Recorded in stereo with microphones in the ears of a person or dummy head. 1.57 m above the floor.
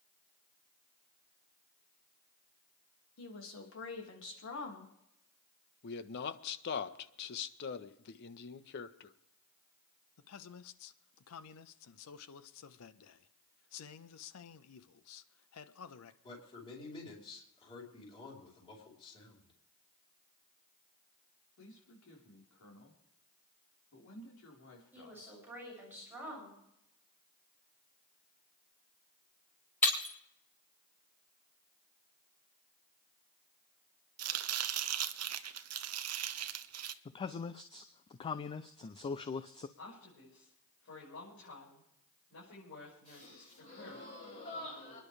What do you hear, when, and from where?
3.2 s a woman speaking: 70° left (ahead or behind), 2.5 m
5.8 s a man speaking: 60° left (ahead or behind), 1.2 m
10.2 s a man speaking: 80° left, 1.2 m
16.2 s a man speaking: 30° left (ahead or behind), 5 m
21.6 s a man speaking: 70° left (ahead or behind), 4.5 m
24.9 s a woman speaking: 10° right (ahead or behind), 7.5 m
29.8 s breaking glass: 10° left (ahead or behind), 4.5 m
34.2 s chopping: 70° right (ahead or behind), 0.6 m
37.0 s a man speaking: 30° left (ahead or behind), 0.6 m
39.8 s a woman speaking: 75° left (ahead or behind), 6 m
43.0 s a gasp: 35° left (ahead or behind), 7 m